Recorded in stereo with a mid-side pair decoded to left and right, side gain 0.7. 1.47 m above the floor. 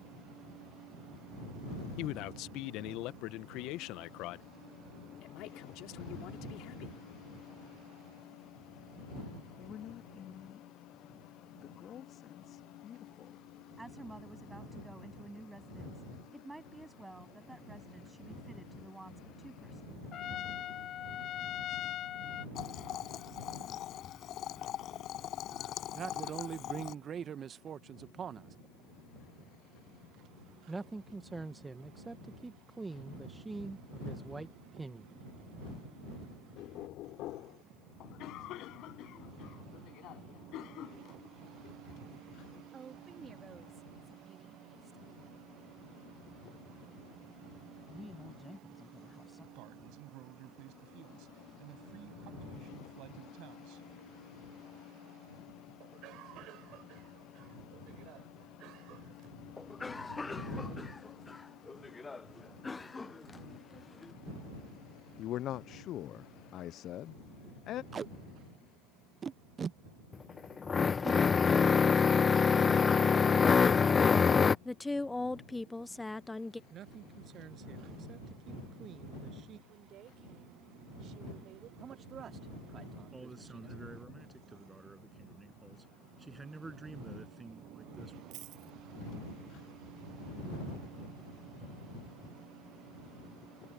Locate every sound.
2.0 s a man speaking: 60° left
5.2 s a man speaking: 60° left
9.6 s a woman speaking: 40° left
13.8 s a woman speaking: 10° right
20.1 s a trumpet: 45° left
22.6 s boiling: 45° left
25.9 s a man speaking: 35° right
30.7 s a man speaking: 15° right
36.5 s knocking: 55° left
38.0 s a cough: 55° left
42.7 s a woman speaking: 35° right
47.9 s a woman speaking: 5° left
49.5 s a man speaking: 65° right
55.8 s a cough: 60° right
59.6 s a cough: 15° left
65.2 s a man speaking: 50° left
67.9 s tape being pulled: 30° right
70.1 s a drill: 25° left
74.7 s a woman speaking: 10° left
76.7 s a man speaking: 45° right
79.7 s a woman speaking: 50° right
81.8 s a man speaking: 40° right
83.1 s a man speaking: 15° right
88.3 s a dropped coin: 55° right